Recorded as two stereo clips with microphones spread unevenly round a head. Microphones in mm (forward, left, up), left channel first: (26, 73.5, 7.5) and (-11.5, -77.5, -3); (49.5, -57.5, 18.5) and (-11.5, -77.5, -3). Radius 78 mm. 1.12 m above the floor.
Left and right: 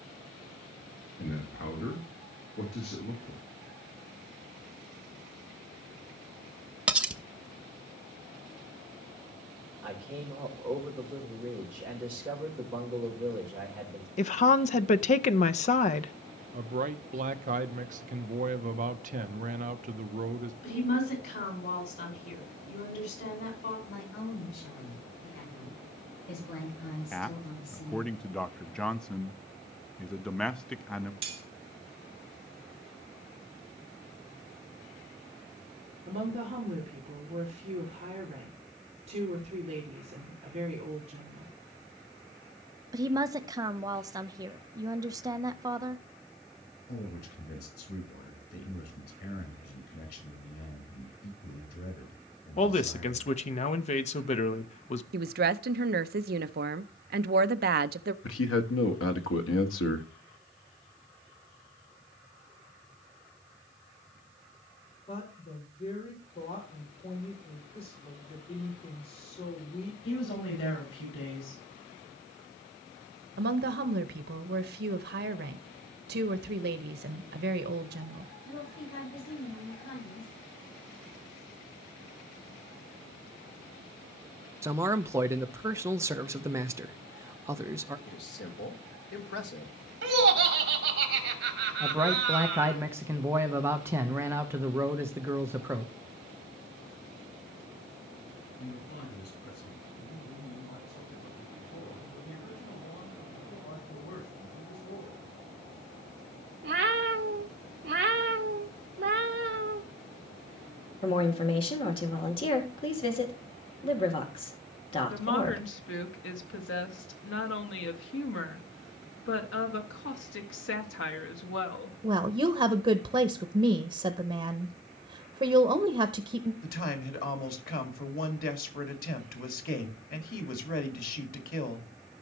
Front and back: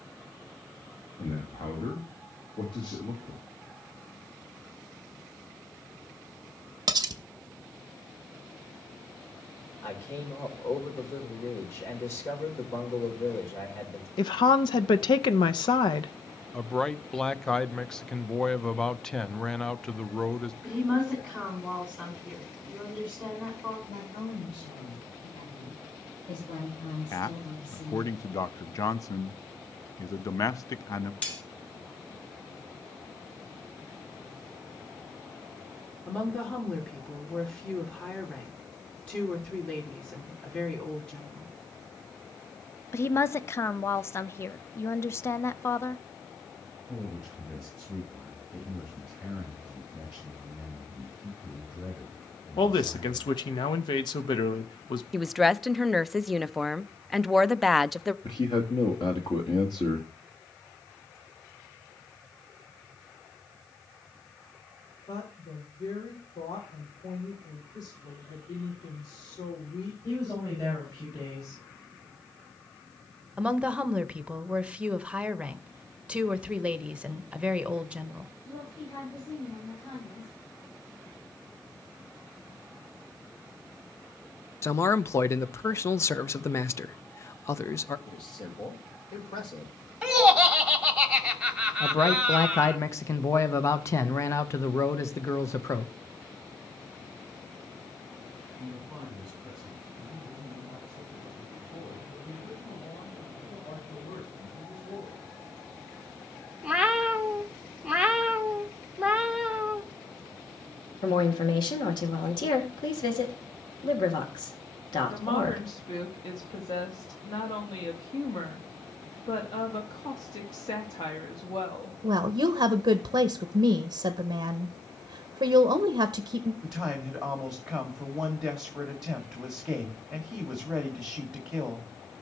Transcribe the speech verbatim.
And that powder, what does it look like? I came up over the little ridge and discovered the bungalow village I had been... If Hans had but taken my side. A bright, black-eyed Mexican boy of about ten ran out to the road as... You mustn't come whilst I'm here. You understand that, Bob? My own mission. His blank eyes cat, according to Doctor Johnson, is a domestic animal. Among the humbler people were a few of higher rank, two or three ladies and a very old gentleman. But he mustn't come whilst I'm here. You understand that, Father? All which convinced Sweetwater that the Englishman's errand was in connection with a man whom equally dreaded. All this against which he now inveighed so bitterly was... He was dressed in her nurse's uniform and wore the badge of the... But he had no adequate answer. But the very thought and poignant anticiple of anything so weak... He was only there a few days. Among the humbler people were a few of higher rank, two or three ladies and a very old general. Some are employed in the personal service of the master. Others are simple, impressive. A bright, black-eyed Mexican boy of about ten ran out to the road as the girls approached. For more information or to volunteer, please visit LibriVox dot org. The modern spook is possessed not only of humor, but of a caustic satire as well. Well, you'll have a good place with me, said the man, for you'll only have to keep... The time had almost come for one desperate attempt to escape, and he was ready to shoot to kill.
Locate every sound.
1.2 s a man speaking: 65° left, 2.5 m
6.9 s cutlery clinking: 170° left, 0.5 m
9.8 s a man speaking: 25° right, 4 m
14.2 s a woman speaking: 30° left, 0.6 m
16.5 s a man speaking: 70° right, 0.7 m
20.6 s a woman speaking: 105° left, 5 m
23.9 s a woman speaking: 65° left, 5.5 m
27.1 s a man speaking: 10° right, 0.6 m
31.2 s cutlery clinking: 50° right, 2.0 m
36.1 s a woman speaking: 55° right, 2.5 m
42.9 s a woman speaking: 40° right, 0.7 m
46.9 s a man speaking: 105° left, 4.5 m
52.6 s a man speaking: 25° left, 0.9 m
55.1 s a woman speaking: 75° right, 0.6 m
58.2 s a man speaking: 80° left, 1.3 m
65.1 s a woman speaking: 25° left, 4 m
70.0 s a woman speaking: 90° left, 6 m
73.4 s a woman speaking: 100° right, 1.2 m
78.5 s a woman speaking: 85° left, 6 m
84.6 s a man speaking: 35° right, 0.7 m
88.1 s a man speaking: 65° left, 1.8 m
90.0 s laughter: 85° right, 2.5 m
91.8 s a man speaking: 35° right, 0.9 m
98.6 s a man speaking: 105° left, 9 m
100.0 s a man speaking: 75° left, 6.5 m
106.6 s a cat meowing: 80° right, 1.5 m
111.0 s a woman speaking: 20° left, 2 m
115.1 s a woman speaking: 75° left, 1.8 m
122.0 s a woman speaking: 170° right, 0.6 m
126.6 s a man speaking: 115° left, 1.8 m